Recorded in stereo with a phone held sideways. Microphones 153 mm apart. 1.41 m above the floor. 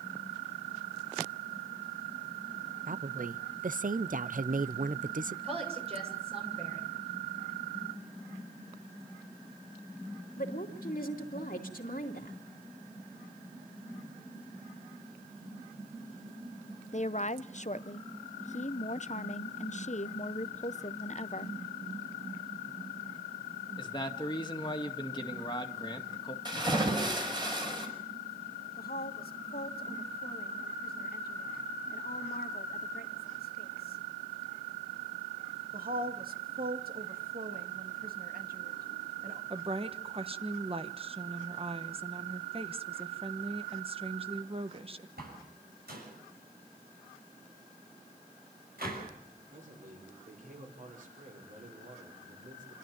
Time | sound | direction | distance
2.9 | a woman speaking | 60° right (ahead or behind) | 0.6 m
5.4 | a woman speaking | 40° right (ahead or behind) | 6.5 m
10.4 | a woman speaking | 65° left (ahead or behind) | 2.5 m
16.9 | a woman speaking | 50° left (ahead or behind) | 0.6 m
23.8 | a man speaking | 30° left (ahead or behind) | 2.0 m
26.4 | a splash | 30° right (ahead or behind) | 5.5 m
28.8 | a woman speaking | 80° left | 2.0 m
35.7 | a woman speaking | 70° right (ahead or behind) | 2 m
39.5 | a woman speaking | 40° right (ahead or behind) | 1.3 m
45.2 | a door slam | 85° right | 7 m
49.5 | a man speaking | 60° right (ahead or behind) | 5.5 m